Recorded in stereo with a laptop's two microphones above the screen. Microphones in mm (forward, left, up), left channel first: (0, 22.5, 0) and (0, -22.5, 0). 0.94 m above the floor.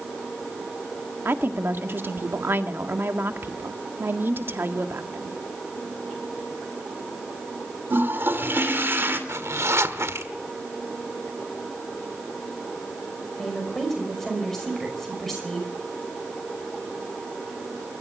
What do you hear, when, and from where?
1.2 s a woman speaking: 55° right (ahead or behind), 1.6 m
7.9 s a toilet flushing: 55° right (ahead or behind), 3 m
9.3 s a zipper: 80° right, 1.4 m
13.4 s a woman speaking: 5° left (ahead or behind), 5.5 m